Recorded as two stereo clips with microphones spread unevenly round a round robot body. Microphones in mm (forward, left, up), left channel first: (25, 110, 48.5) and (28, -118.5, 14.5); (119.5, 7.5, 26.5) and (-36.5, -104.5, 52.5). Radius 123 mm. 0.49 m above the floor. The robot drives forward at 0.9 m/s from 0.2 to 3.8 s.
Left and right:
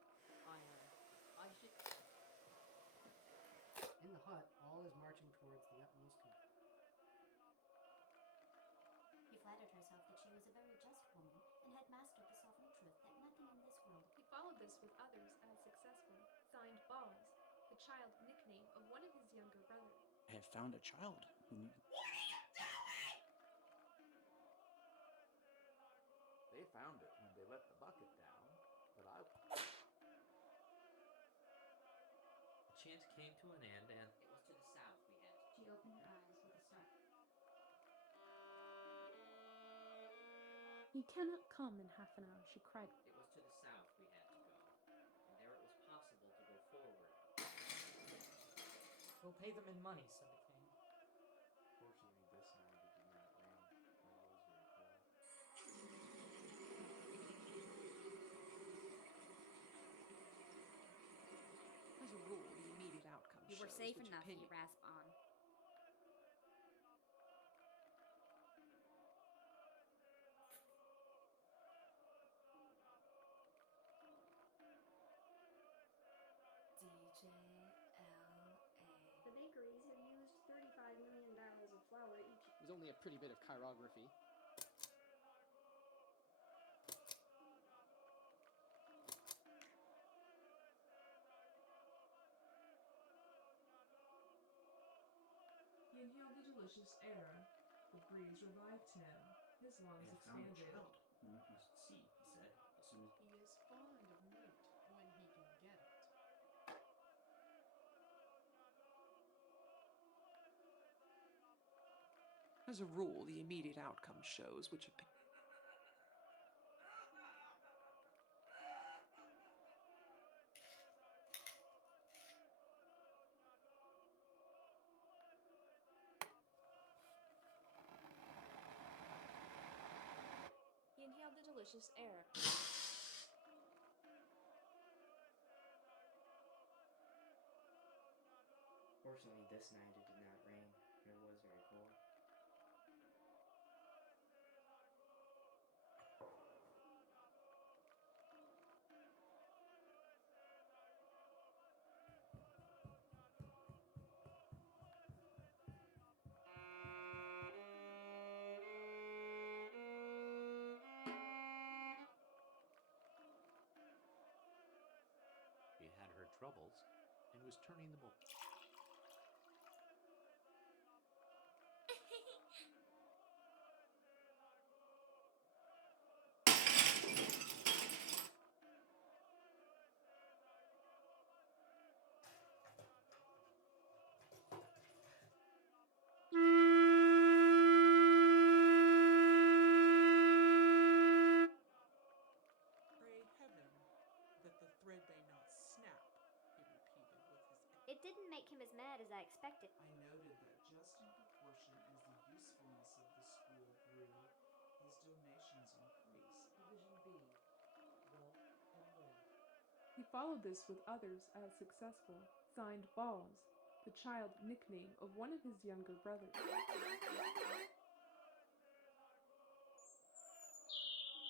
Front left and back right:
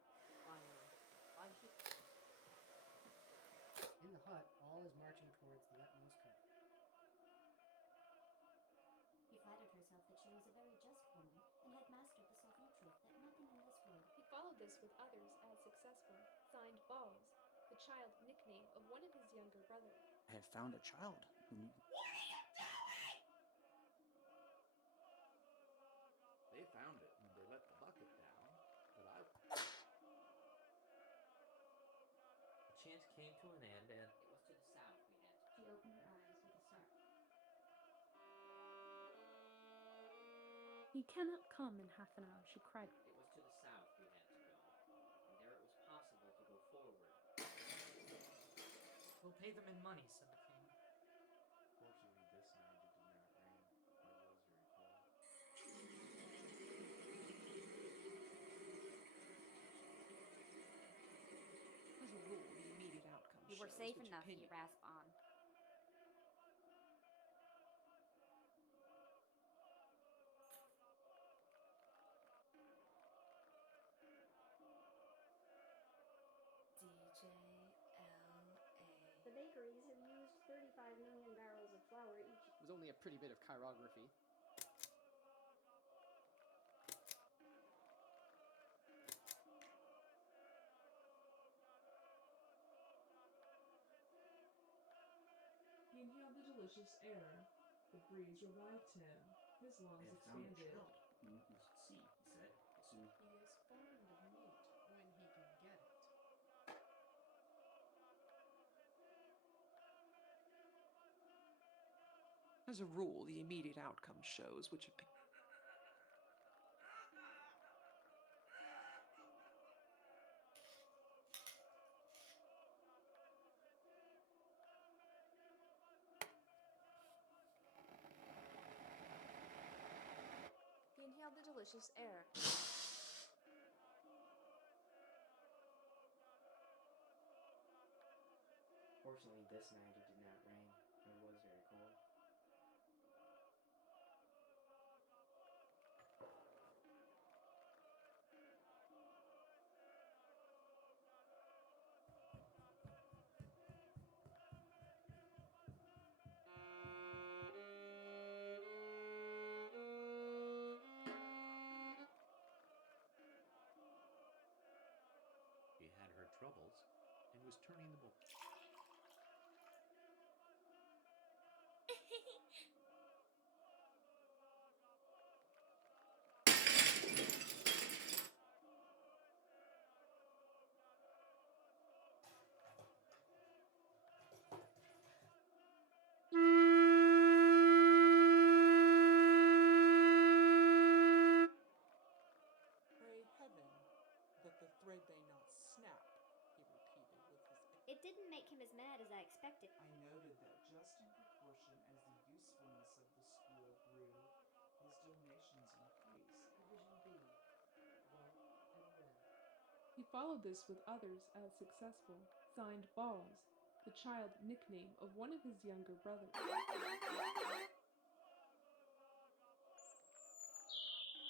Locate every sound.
0.5 s a man speaking: 100° left, 1.5 m; by 1.7 s 135° left, 2.0 m
1.8 s a crack: 170° left, 1.3 m; by 3.9 s 175° left, 3 m
4.0 s a man speaking: 115° right, 4 m
9.3 s a woman speaking: 105° left, 3 m
14.2 s a woman speaking: 85° right, 2.5 m
20.3 s a man speaking: 40° left, 0.7 m
21.9 s a shout: 145° left, 8 m
26.5 s a man speaking: 170° left, 1.9 m
29.4 s a crack: 30° right, 1.1 m
32.7 s a man speaking: 105° left, 1.8 m
34.2 s a man speaking: 145° left, 8 m
35.5 s a woman speaking: 130° left, 6 m
38.1 s a violin: 130° left, 3 m
40.9 s a woman speaking: 60° right, 0.8 m
43.0 s a man speaking: 145° left, 7.5 m
47.4 s breaking glass: 85° left, 4.5 m
49.2 s a man speaking: 160° right, 2.5 m
51.8 s a man speaking: 165° left, 5.5 m
55.2 s a running tap: 110° right, 3.5 m
62.0 s a woman speaking: 155° right, 1.1 m
63.5 s a woman speaking: 125° left, 1.0 m
70.4 s keys jangling: 175° left, 5 m
76.8 s a woman speaking: 90° right, 2.5 m
79.2 s a woman speaking: 110° left, 1.6 m
82.6 s a man speaking: 155° left, 0.7 m
84.6 s a camera shutter: 15° left, 0.8 m
89.6 s a finger snap: 80° left, 4 m
95.9 s a woman speaking: 95° left, 7.5 m
100.0 s a man speaking: 115° left, 7.5 m
103.2 s a woman speaking: 110° right, 3.5 m
106.7 s chopping: 100° left, 5.5 m
112.7 s a woman speaking: 25° right, 1.1 m
115.1 s laughter: 165° right, 3.5 m
120.5 s chewing: 145° left, 4 m
126.2 s boiling: 95° right, 0.8 m
131.0 s a woman speaking: 30° right, 1.3 m
132.3 s breaking glass: 135° left, 5 m
139.0 s a man speaking: 145° left, 8 m
146.0 s a gunshot: 175° left, 4 m
152.1 s running footsteps: 150° right, 2.5 m; by 157.5 s 130° left, 2 m
156.5 s a violin: 80° right, 2 m
161.1 s a snare drum: 160° left, 5.5 m
165.8 s a man speaking: 170° right, 1.2 m
168.2 s a splash: 120° left, 1.6 m
171.9 s a giggle: 85° right, 1.2 m
176.5 s breaking glass: 120° right, 1.5 m
182.2 s a rattle: 150° left, 8 m
186.3 s a flute: 105° right, 0.6 m
193.0 s a woman speaking: 75° right, 1.3 m
197.9 s a woman speaking: straight ahead, 1.6 m
199.8 s a woman speaking: 125° left, 4.5 m
206.6 s a woman speaking: 145° right, 2.0 m
210.0 s a woman speaking: 175° left, 1.2 m
216.3 s an alarm: 45° right, 1.2 m
219.8 s a bird: 85° left, 4 m